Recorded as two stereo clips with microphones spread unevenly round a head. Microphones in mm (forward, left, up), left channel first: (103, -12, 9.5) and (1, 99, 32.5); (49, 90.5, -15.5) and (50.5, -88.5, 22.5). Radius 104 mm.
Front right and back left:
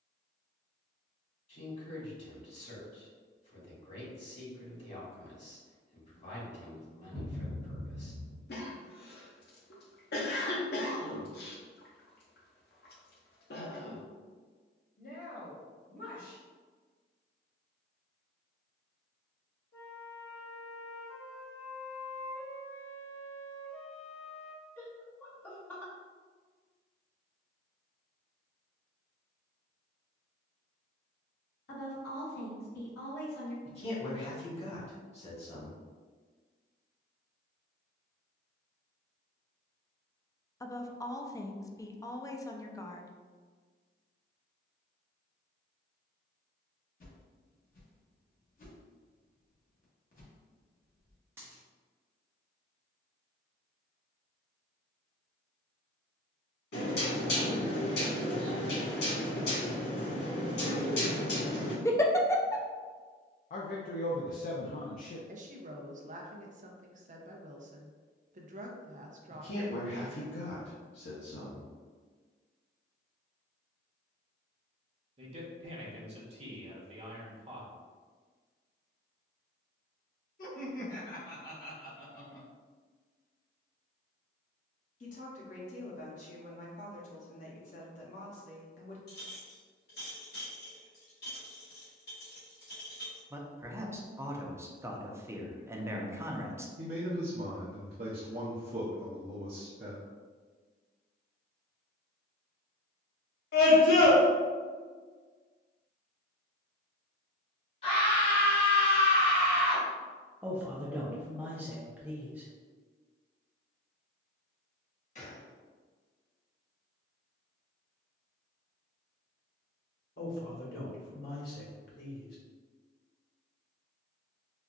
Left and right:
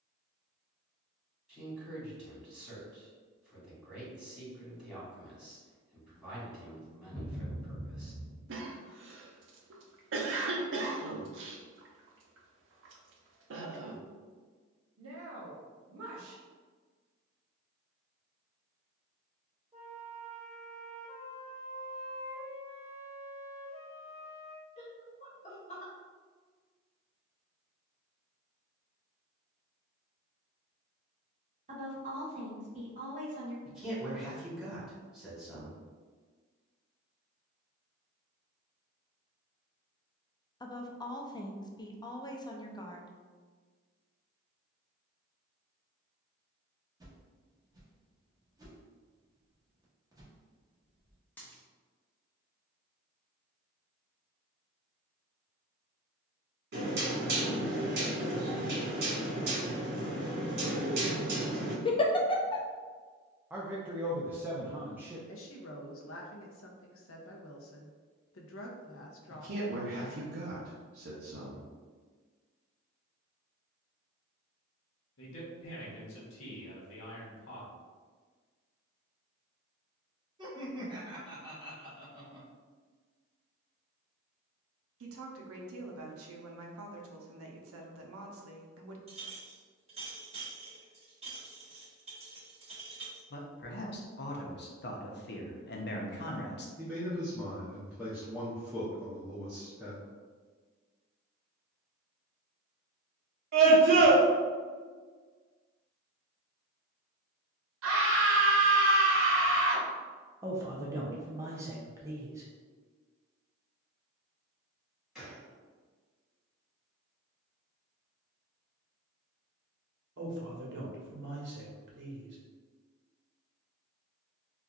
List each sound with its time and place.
1.5 s a man speaking: 5° right, 2.0 m
7.1 s a thud: 20° right, 0.8 m
8.5 s a cough: 75° right, 0.8 m
15.0 s a woman speaking: 100° right, 0.9 m
19.7 s a flute: 40° right, 1.8 m
24.8 s laughter: 35° left, 0.8 m
31.7 s a woman speaking: 45° right, 1.3 m
33.6 s a man speaking: straight ahead, 1.7 m
40.6 s a woman speaking: 20° left, 0.6 m
47.0 s a whoosh: 20° right, 1.1 m
51.4 s a dropped coin: 175° right, 0.8 m
56.7 s knocking: 65° right, 1.8 m
61.9 s a giggle: 25° left, 0.5 m
63.5 s a man speaking: 10° right, 0.6 m
65.3 s a woman speaking: 110° left, 0.6 m
69.3 s a man speaking: 65° right, 0.7 m
75.2 s a man speaking: 85° left, 1.1 m
80.4 s laughter: 20° right, 1.6 m
85.0 s a woman speaking: 95° right, 0.7 m
89.1 s a clink: 35° right, 1.6 m
93.3 s a man speaking: 60° left, 0.7 m
96.8 s a man speaking: 175° right, 0.6 m
103.5 s a scream: 50° right, 1.1 m
107.8 s a scream: 95° right, 0.9 m
110.4 s a man speaking: 155° right, 0.5 m
115.2 s a gunshot: 5° right, 1.5 m
120.2 s a man speaking: 65° right, 1.2 m